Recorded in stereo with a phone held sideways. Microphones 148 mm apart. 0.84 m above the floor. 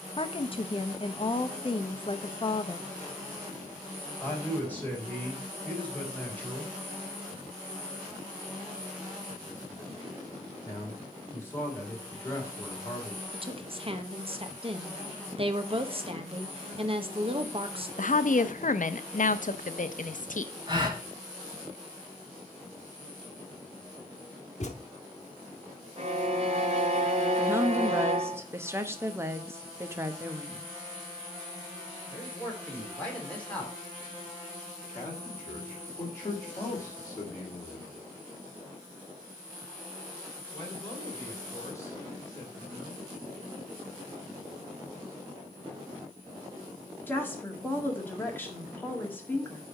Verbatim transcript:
Hearken to him in all things like a father. I knew it, said he. It is but natural. Now, he saw that if the draught were harder. He took his hand and stepped in. They were both standing, and as the little box... The hobby of Herman now took the bit in his teeth. They hummed and buzzed, they stretched their legs, they tried their wings. There's work for you right in this house. Catholic Church? What church else? Said the English. Why the Bumblebee, of course, said Jasper followed the direction of Polly's finger.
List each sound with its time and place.
0.2 s a woman speaking: 35° left (ahead or behind), 0.8 m
4.2 s a man speaking: 15° left (ahead or behind), 3 m
10.6 s a man speaking: 15° left (ahead or behind), 3 m
13.3 s a woman speaking: 40° right (ahead or behind), 0.9 m
18.0 s a woman speaking: 60° left (ahead or behind), 0.6 m
20.7 s a gasp: 30° right (ahead or behind), 2.5 m
24.6 s a thud: 50° left (ahead or behind), 1.0 m
26.0 s a violin: 45° right (ahead or behind), 1.6 m
27.4 s a woman speaking: 15° right (ahead or behind), 0.9 m
32.1 s a man speaking: 10° left (ahead or behind), 3 m
34.9 s a man speaking: 20° left (ahead or behind), 2.5 m
40.5 s a man speaking: 20° left (ahead or behind), 3 m
47.1 s a woman speaking: 15° left (ahead or behind), 1.8 m